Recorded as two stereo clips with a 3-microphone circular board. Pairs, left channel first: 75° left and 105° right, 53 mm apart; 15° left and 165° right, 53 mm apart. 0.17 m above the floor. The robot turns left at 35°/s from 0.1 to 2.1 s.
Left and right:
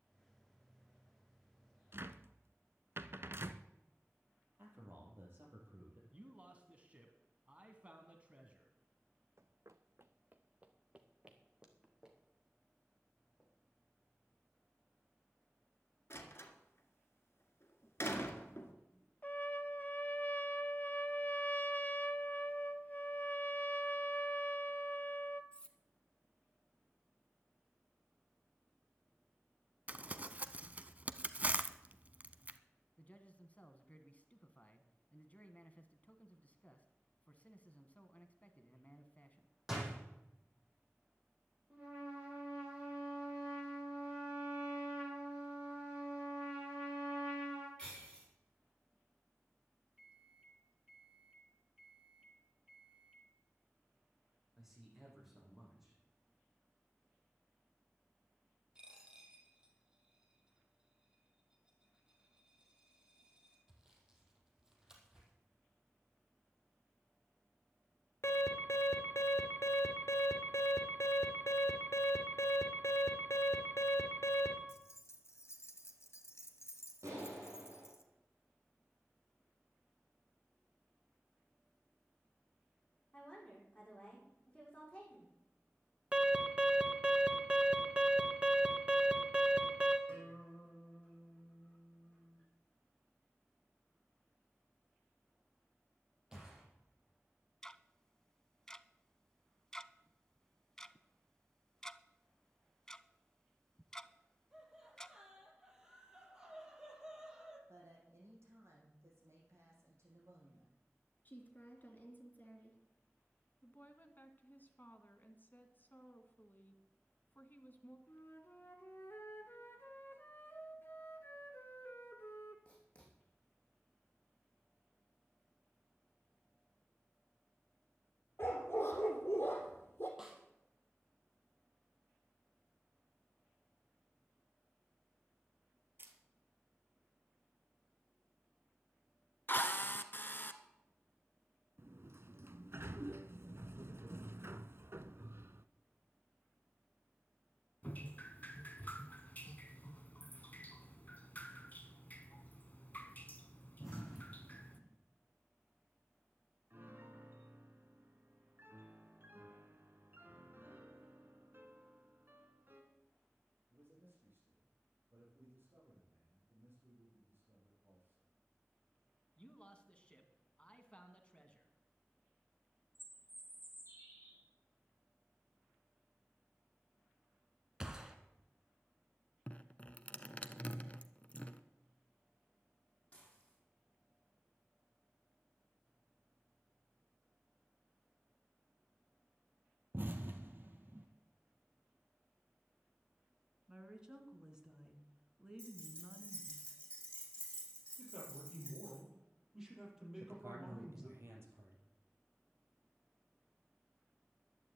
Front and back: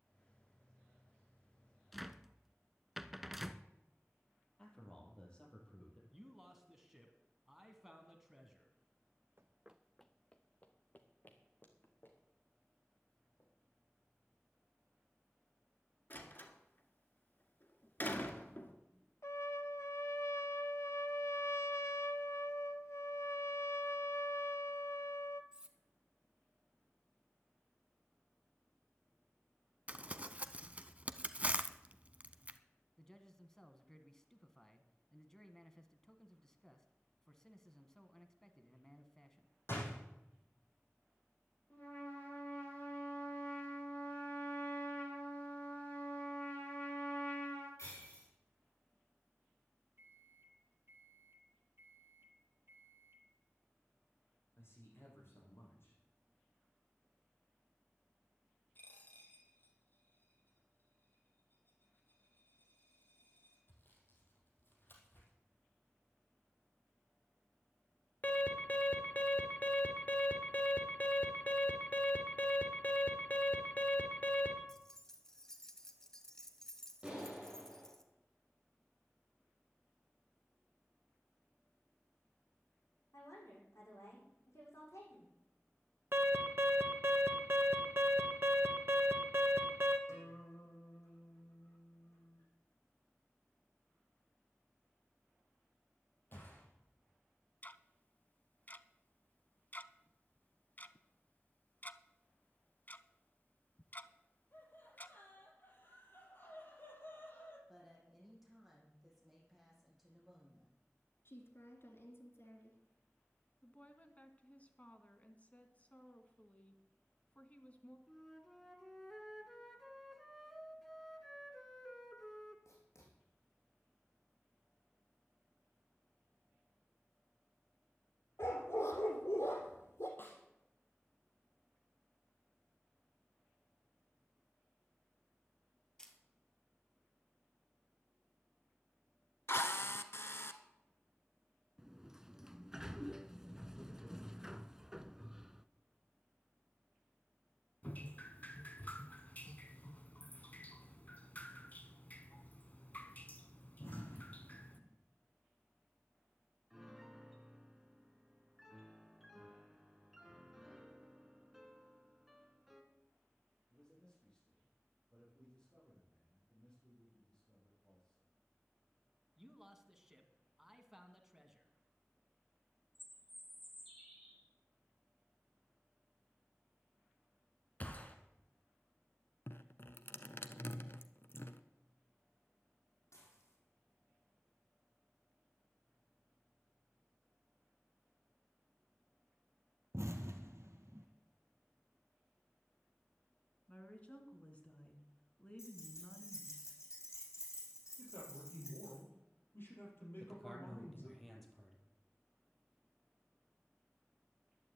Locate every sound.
1.9 s a cupboard door: 75° right, 0.7 m; by 3.6 s 80° right, 0.7 m
4.6 s a man speaking: 55° right, 4.5 m
6.1 s a man speaking: 90° right, 1.4 m
9.4 s running footsteps: 130° right, 0.7 m; by 13.5 s 25° right, 5.5 m
16.1 s a door slam: 55° left, 1.9 m
19.2 s a trumpet: 20° left, 0.6 m
25.5 s cutlery clinking: 135° left, 1.1 m
29.9 s crumpling: 135° right, 0.7 m
33.0 s a man speaking: 85° left, 1.3 m
39.7 s a door slam: 20° right, 5 m
41.7 s a trumpet: 35° right, 9 m
47.8 s breaking glass: straight ahead, 9 m
50.0 s a microwave: straight behind, 2.5 m
54.6 s a man speaking: 20° right, 7 m
58.8 s a dropped coin: 30° right, 3 m
63.7 s sawing: 25° right, 3.5 m
68.2 s an alarm: 65° left, 1.9 m
74.7 s keys jangling: 95° left, 1.8 m
77.0 s a clap: 95° right, 7.5 m
83.1 s a woman speaking: 10° left, 8.5 m
86.1 s an alarm: 165° right, 1.7 m
90.1 s a guitar: 15° left, 8.5 m
96.3 s a gunshot: 25° right, 7.5 m
97.6 s ticking: 10° left, 0.6 m
104.5 s laughter: 25° right, 4.5 m
107.7 s a woman speaking: 75° right, 6.5 m
111.2 s a woman speaking: 30° left, 3 m
113.6 s a woman speaking: 60° left, 1.7 m
118.1 s a flute: 100° left, 1.8 m
122.7 s writing: 10° left, 4.5 m
128.4 s a dog barking: 35° left, 3 m
130.2 s a snare drum: 25° right, 3 m
136.0 s a camera shutter: 60° right, 2 m
139.5 s a drill: 35° left, 0.9 m
141.8 s a sliding door: 90° right, 0.6 m
147.8 s dripping: 45° left, 1.1 m
153.8 s an explosion: 20° right, 8.5 m
156.7 s a piano: 85° right, 1.9 m
163.7 s a man speaking: 60° right, 5.5 m
169.4 s a man speaking: 120° left, 1.6 m
172.9 s a bird: 75° right, 5 m
177.8 s a gunshot: 30° right, 1.7 m
179.5 s dripping: 25° left, 0.7 m
183.1 s dishes clattering: 15° left, 5.5 m
189.9 s an explosion: 150° right, 1.6 m
193.7 s a woman speaking: 35° right, 2 m
195.6 s keys jangling: 10° left, 5 m
198.0 s a man speaking: 20° right, 4.5 m
200.2 s a man speaking: 75° right, 4 m